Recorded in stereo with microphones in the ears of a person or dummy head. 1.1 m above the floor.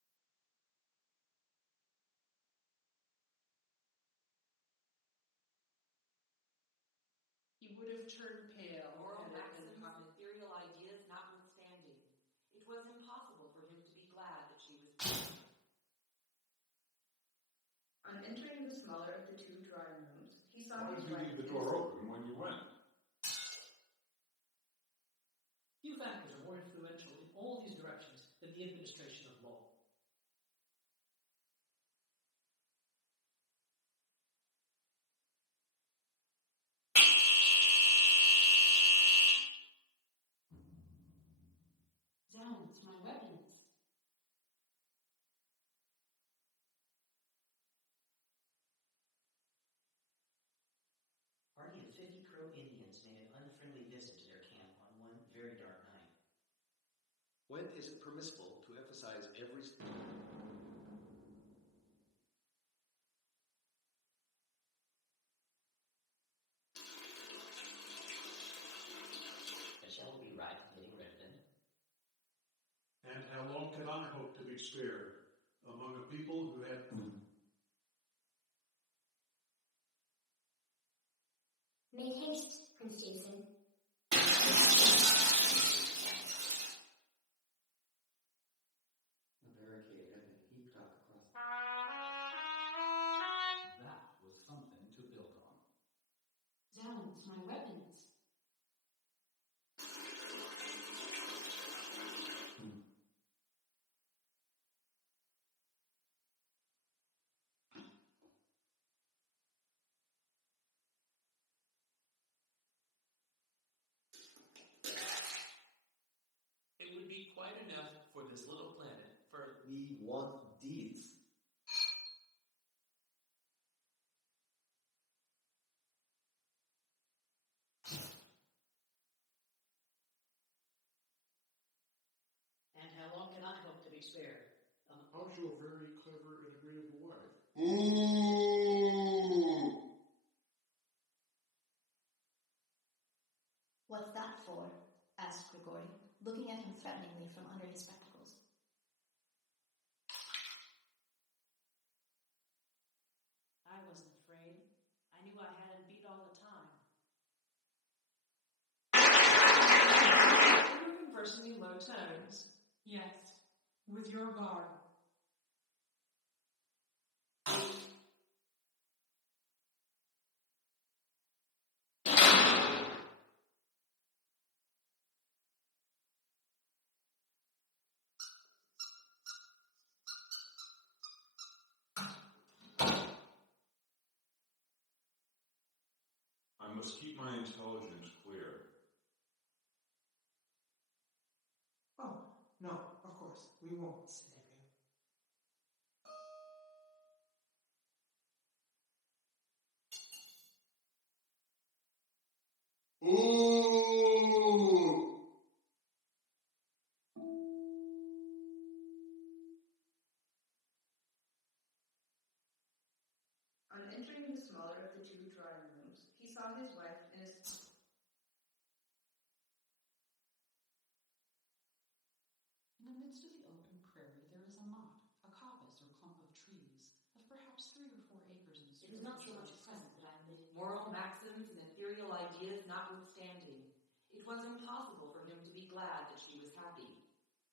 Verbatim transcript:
He would have turned pale. Moral maxims and ethereal ideas notwithstanding, it was impossible for him to be glad that she was dead. On entering the smaller of the two drawing rooms, he saw Why his wife. Why did you leave the door open when you went? Few factors are more influential in all these directions than the administration of law. Zounds, my weapons. Party of fifty Crow Indians made an unfriendly visit to their camp on one very dark night. When is it permissible to emphasize every... Michelle will be right getting rid of them. And how long can I hope to be spared among a people who had... Make haste, Prince Jason. A barricade had been heaped up across the... That was something to build on. Zounds, my weapons. Hmm. It would be quite enough for this little planet for... We want deeds. And how long can I hope to be spared? Um, How's your very clever and agreeable wife? Ooh. What's that for? Asked Grigori, looking at him threateningly from under his spectacles. I wasn't afraid. I knew I had him beat all the time. We were conversing in low tones. Yes, with your guard. I must keep my intelligence clear. Oh, no, of course, we won't save you. Ooh! On entering the smaller of the two drawing rooms, he saw his wife in his... In the midst of the open prairie, there is a motte, a coppice or clump of trees, of perhaps three or four acres in space. It is not so much present that I made moral maxims and ethereal ideas notwithstanding. It was impossible for him to be glad that she was happy.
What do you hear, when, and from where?
7.6 s a woman speaking: 60° left (ahead or behind), 0.6 m
8.9 s a woman speaking: 10° right (ahead or behind), 0.7 m
15.0 s tearing paper: centre (ahead or behind), 0.8 m
18.0 s a woman speaking: 70° left (ahead or behind), 1.3 m
20.8 s a man speaking: 20° left (ahead or behind), 1.1 m
23.2 s dishes clattering: 75° left (ahead or behind), 1.5 m
25.8 s a man speaking: 20° right (ahead or behind), 0.5 m
37.0 s a bell: 30° left (ahead or behind), 1.3 m
40.5 s a thud: 15° left (ahead or behind), 1.7 m
42.3 s a woman speaking: 85° left, 1.5 m
51.6 s a man speaking: 30° left (ahead or behind), 1.4 m
57.5 s a man speaking: 35° left (ahead or behind), 0.5 m
59.8 s an explosion: 55° right (ahead or behind), 0.5 m
66.8 s a running tap: 75° left (ahead or behind), 0.7 m
69.8 s a man speaking: 25° left (ahead or behind), 1.5 m
73.0 s a man speaking: 50° right (ahead or behind), 1.2 m
76.9 s breathing: 65° left (ahead or behind), 0.9 m
81.9 s a woman speaking: 85° left, 1.5 m
84.1 s breaking glass: 35° right (ahead or behind), 0.6 m
89.4 s a man speaking: 5° right (ahead or behind), 0.8 m
91.3 s a trumpet: 25° left (ahead or behind), 0.8 m
93.6 s a man speaking: 70° left (ahead or behind), 1.6 m
96.7 s a woman speaking: 70° left (ahead or behind), 1.2 m
99.8 s a running tap: 20° left (ahead or behind), 0.7 m
102.6 s breathing: 60° left (ahead or behind), 1.4 m
107.7 s a drawer: 45° right (ahead or behind), 0.8 m
114.1 s a pop: 55° right (ahead or behind), 0.6 m
116.8 s a man speaking: 80° right, 0.6 m
119.6 s a man speaking: 30° left (ahead or behind), 1.1 m
121.7 s cutlery clinking: 75° left (ahead or behind), 1.7 m
127.8 s tearing paper: 30° left (ahead or behind), 0.7 m
132.7 s a man speaking: 40° left (ahead or behind), 0.9 m
135.1 s a man speaking: 10° right (ahead or behind), 0.5 m
137.6 s a shout: 50° right (ahead or behind), 1.1 m
143.9 s a woman speaking: 15° left (ahead or behind), 0.6 m
150.1 s chewing: 35° left (ahead or behind), 0.8 m
153.7 s a woman speaking: 35° left (ahead or behind), 0.5 m
158.9 s a clap: 35° left (ahead or behind), 0.8 m
160.7 s a woman speaking: 60° left (ahead or behind), 0.7 m
162.8 s a woman speaking: 45° right (ahead or behind), 1.0 m
167.5 s a snare drum: 50° right (ahead or behind), 1.0 m
172.1 s a door slam: 35° left (ahead or behind), 0.5 m
178.2 s a squeak: 85° right, 0.5 m
182.0 s a door slam: 85° left, 1.2 m
186.6 s a man speaking: 90° left, 1.3 m
192.0 s a woman speaking: 5° left (ahead or behind), 0.7 m
196.1 s a guitar: 55° right (ahead or behind), 1.0 m
199.9 s cutlery clinking: 25° right (ahead or behind), 0.8 m
203.0 s a shout: 45° left (ahead or behind), 1.2 m
207.2 s a guitar: 65° right (ahead or behind), 0.8 m
213.7 s a woman speaking: 75° left (ahead or behind), 1.3 m
217.4 s a whoosh: 55° left (ahead or behind), 1.6 m
222.8 s a woman speaking: 5° left (ahead or behind), 0.8 m
228.8 s a woman speaking: 30° right (ahead or behind), 0.6 m
230.5 s a woman speaking: 60° left (ahead or behind), 1.1 m